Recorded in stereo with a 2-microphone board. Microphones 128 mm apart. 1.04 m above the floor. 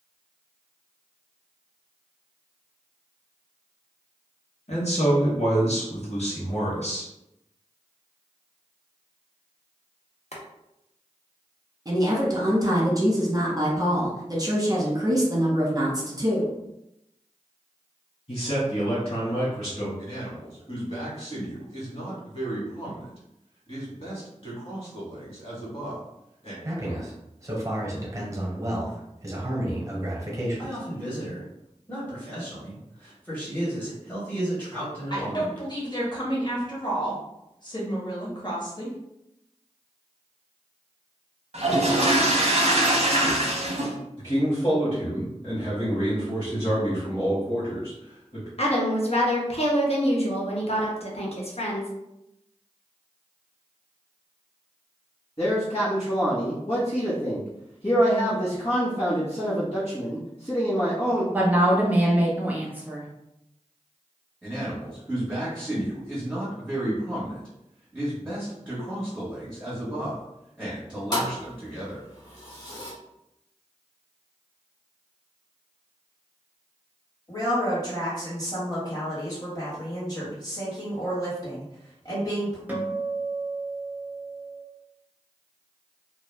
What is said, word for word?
And so it was with Lucy Morris. In the effort to untie the Jesus knot by Paul, the church has increased the number of knots to two. He set the electron microscope. In animals whose back sinew is not very prominent, it is best to cross the legs as above. And Happiness, so far as it depends on wealth, is a harmony of I gratifications. often visit her, not professionally, for she is as healthy as a trout in a I don't pond. believe they're coming after all, said Marilla crossly. The king followed him, and having reinforced his army from all quarters, the Adam was rather paler than usual when he got up to thank his friends. There's Captain Trelawney. What's he to think? Here I have this confounded son of a Dutchman sitting in my own. But now the man made no answer. In animals whose back sinew is not very prominent, it is best to cross the legs as above, and to lash them together. Railroad tracks in some localities were badly injured, sinking or lifting, and being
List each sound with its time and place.
4.7 s a man speaking: 60° left (ahead or behind), 0.9 m
10.3 s boiling: 60° left (ahead or behind), 0.5 m
11.8 s a woman speaking: 30° right (ahead or behind), 0.8 m
18.3 s a man speaking: 55° left (ahead or behind), 1.4 m
20.0 s a man speaking: 50° left (ahead or behind), 1.1 m
26.6 s a man speaking: 25° right (ahead or behind), 0.9 m
30.6 s a man speaking: 15° left (ahead or behind), 1.1 m
35.1 s a woman speaking: 35° left (ahead or behind), 0.9 m
41.5 s a toilet flushing: 55° right (ahead or behind), 0.6 m
44.2 s a man speaking: 40° left (ahead or behind), 1.0 m
48.6 s a woman speaking: 55° left (ahead or behind), 0.6 m
55.4 s a man speaking: 45° left (ahead or behind), 0.9 m
61.3 s a woman speaking: 15° right (ahead or behind), 0.8 m
64.4 s a man speaking: 10° right (ahead or behind), 0.9 m
71.1 s a thud: 35° left (ahead or behind), 1.1 m
77.3 s a woman speaking: 40° left (ahead or behind), 1.3 m
82.7 s a guitar: 15° right (ahead or behind), 0.6 m